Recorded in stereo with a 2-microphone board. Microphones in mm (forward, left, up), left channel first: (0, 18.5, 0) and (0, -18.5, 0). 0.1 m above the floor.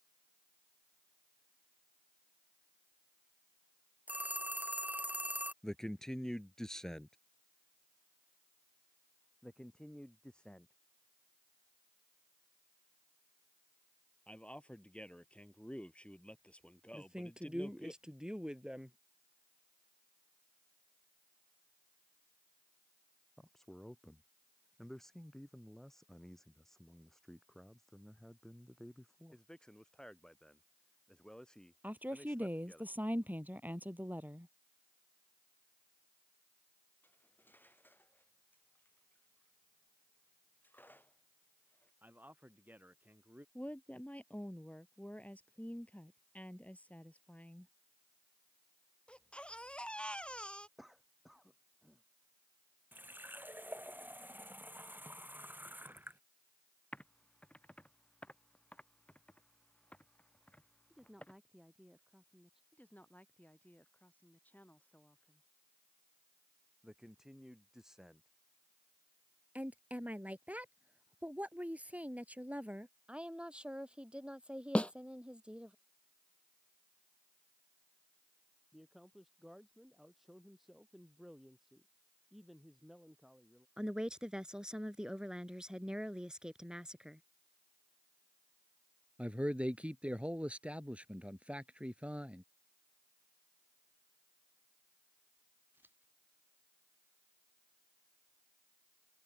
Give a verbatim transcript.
The continued descent. The continued descent. I've offered to get her a kangaroo if she would let this one go. The thing but it to did do no is to deal with them. Shops were open, and there seemed even less uneasiness among the street crowds than there had been the day before. His vixen was tired by then, as well as he. After a few days, together. The sign painter answered the letter. I've offered to get her a kangaroo. Would that my own work were as clean-cut and as satisfying. He does not like the idea of crossing the ch he does not like the idea of crossing the channel so often. The continued descent. And am I like that? But what were you saying that your lover... I am not sure if he did not say he had sinned in his deed of... The accomplished guardsman outshone himself in brilliancy, even his melancholy... On the way to the vessel, some of the overlanders had narrowly escaped a massacre. I've heard they keep their whole establishment on factory fines.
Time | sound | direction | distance
4.1 | a phone ringing | 55° right (ahead or behind) | ?
5.6 | a man speaking | 15° left (ahead or behind) | ?
9.4 | a man speaking | 30° left (ahead or behind) | ?
14.3 | a man speaking | 40° left (ahead or behind) | ?
16.9 | a woman speaking | 20° right (ahead or behind) | ?
23.4 | a man speaking | 10° left (ahead or behind) | ?
29.3 | a man speaking | 20° left (ahead or behind) | ?
31.8 | a woman speaking | 60° right (ahead or behind) | ?
37.0 | cutlery clinking | 75° left (ahead or behind) | ?
42.0 | a man speaking | 65° right (ahead or behind) | ?
43.5 | a woman speaking | 50° left (ahead or behind) | ?
49.1 | a baby crying | 30° left (ahead or behind) | ?
50.8 | a cough | 5° right (ahead or behind) | ?
52.9 | a running tap | 75° right (ahead or behind) | ?
56.9 | typing on a keyboard | 40° left (ahead or behind) | ?
60.9 | a woman speaking | 15° right (ahead or behind) | ?
62.7 | a woman speaking | 55° left (ahead or behind) | ?
66.8 | a man speaking | 15° right (ahead or behind) | ?
69.5 | a woman speaking | 50° right (ahead or behind) | ?
73.1 | a woman speaking | 30° right (ahead or behind) | ?
74.8 | a snare drum | 40° left (ahead or behind) | ?
78.7 | a man speaking | 5° right (ahead or behind) | ?
83.8 | a woman speaking | 25° right (ahead or behind) | ?
89.2 | a man speaking | 40° right (ahead or behind) | ?
95.7 | scissors | 85° right | ?